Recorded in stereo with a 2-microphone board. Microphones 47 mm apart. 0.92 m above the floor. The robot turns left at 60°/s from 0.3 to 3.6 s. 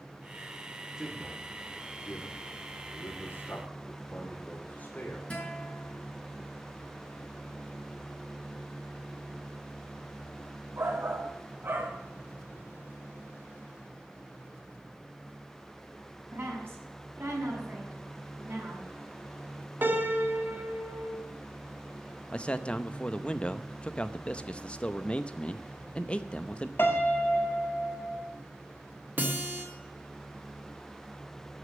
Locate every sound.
1.0 s a man speaking: 10° right (ahead or behind), 2.5 m; by 5.3 s 30° left (ahead or behind), 2.5 m
5.3 s a guitar: 30° left (ahead or behind), 5 m
10.8 s a shout: 50° right (ahead or behind), 1.3 m
16.3 s a woman speaking: 50° right (ahead or behind), 6 m
19.8 s a piano: 45° right (ahead or behind), 2 m
22.3 s a man speaking: 25° left (ahead or behind), 0.7 m
26.8 s a piano: 45° left (ahead or behind), 1.9 m
29.2 s a guitar: 40° right (ahead or behind), 2.5 m